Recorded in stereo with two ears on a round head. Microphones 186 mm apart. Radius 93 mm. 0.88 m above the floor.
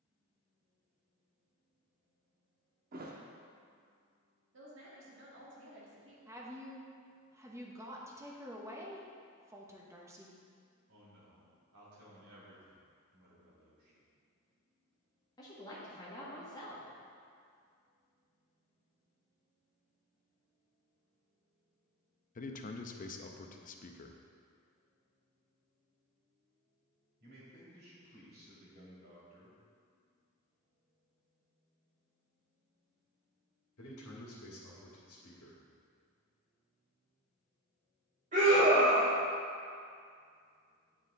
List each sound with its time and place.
2.9 s a thud: 45° right (ahead or behind), 0.8 m
4.5 s a woman speaking: 60° right (ahead or behind), 1.9 m
6.3 s a woman speaking: 15° right (ahead or behind), 0.9 m
10.9 s a man speaking: 75° right (ahead or behind), 2.5 m
15.4 s a woman speaking: 20° left (ahead or behind), 1.6 m
22.4 s a man speaking: 40° left (ahead or behind), 0.6 m
27.2 s a man speaking: 50° right (ahead or behind), 2 m
33.8 s a man speaking: 80° left, 1.7 m
38.3 s a scream: 35° right (ahead or behind), 2.0 m